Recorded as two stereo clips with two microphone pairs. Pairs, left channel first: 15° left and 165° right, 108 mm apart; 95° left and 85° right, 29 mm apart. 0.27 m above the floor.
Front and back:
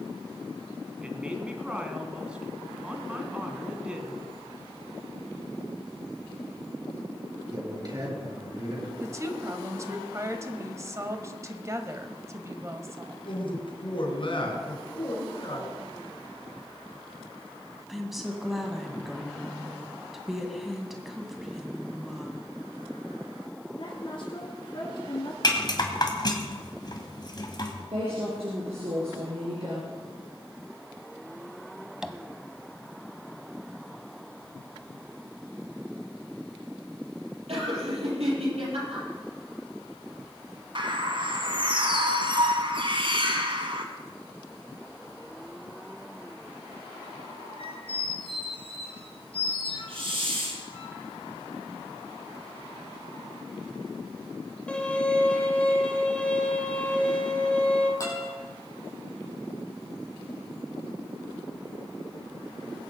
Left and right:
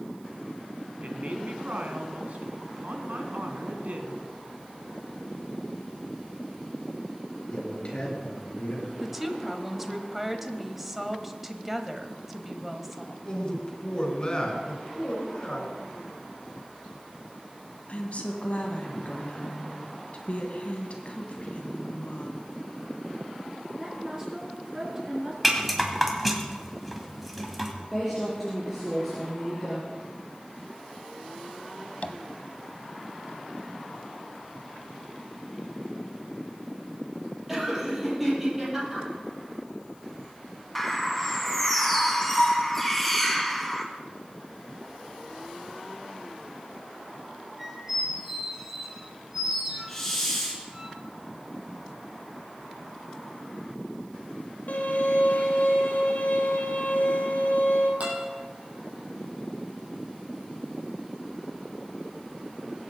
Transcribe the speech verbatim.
It made me cry almost. On my honor, it did. Ted, the two problems require to be solved together to be well solved. Oh, the poor lad. The poor lad. I am so glad I am going to be at hand to comfort him, Mamma. Based off to the source from Nika.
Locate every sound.
1.0 s a woman speaking: 85° right, 2 m
7.5 s a man speaking: 145° left, 4.5 m
9.0 s a woman speaking: 155° right, 1.1 m
13.2 s a man speaking: 40° left, 3 m
17.9 s a woman speaking: 105° left, 2 m
23.8 s a woman speaking: 20° right, 5 m
25.4 s a rattle: straight ahead, 2 m
27.9 s a woman speaking: 170° right, 3.5 m
32.0 s tapping: 110° left, 0.8 m
37.5 s laughter: 165° right, 7 m
40.8 s a bird: straight behind, 1.7 m
47.6 s a squeak: 10° right, 2.5 m
49.9 s a hiss: 170° left, 3 m
54.7 s a violin: 95° left, 1.9 m
58.0 s a guitar: 45° right, 4.5 m